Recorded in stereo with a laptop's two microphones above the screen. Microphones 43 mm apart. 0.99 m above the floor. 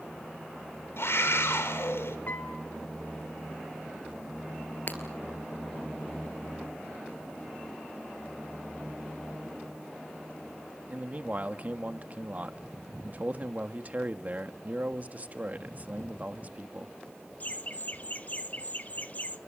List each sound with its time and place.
1.0 s a scream: 80° left, 4.5 m
2.3 s a piano: 50° left (ahead or behind), 2.5 m
4.9 s breaking glass: 50° left (ahead or behind), 2.5 m
10.9 s a man speaking: 40° right (ahead or behind), 1.6 m
17.4 s laughter: 40° left (ahead or behind), 0.9 m